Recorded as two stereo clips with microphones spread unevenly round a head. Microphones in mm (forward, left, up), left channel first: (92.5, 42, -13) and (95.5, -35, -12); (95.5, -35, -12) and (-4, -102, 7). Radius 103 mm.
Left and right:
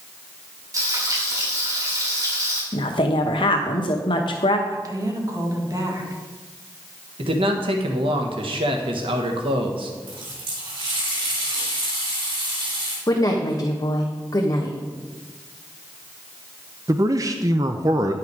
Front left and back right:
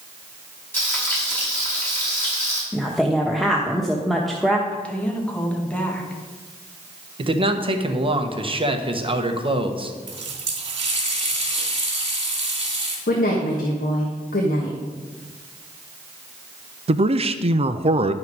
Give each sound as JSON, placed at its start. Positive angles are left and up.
{"t": 0.7, "sound": "frying", "azimuth_deg": -40, "distance_m": 5.5}
{"t": 2.7, "sound": "a woman speaking", "azimuth_deg": 125, "distance_m": 0.9}
{"t": 4.7, "sound": "a woman speaking", "azimuth_deg": -45, "distance_m": 2.0}
{"t": 7.2, "sound": "a man speaking", "azimuth_deg": -100, "distance_m": 1.3}
{"t": 10.1, "sound": "a running tap", "azimuth_deg": -120, "distance_m": 3.5}
{"t": 13.1, "sound": "a woman speaking", "azimuth_deg": 45, "distance_m": 1.3}
{"t": 16.9, "sound": "a man speaking", "azimuth_deg": -125, "distance_m": 0.5}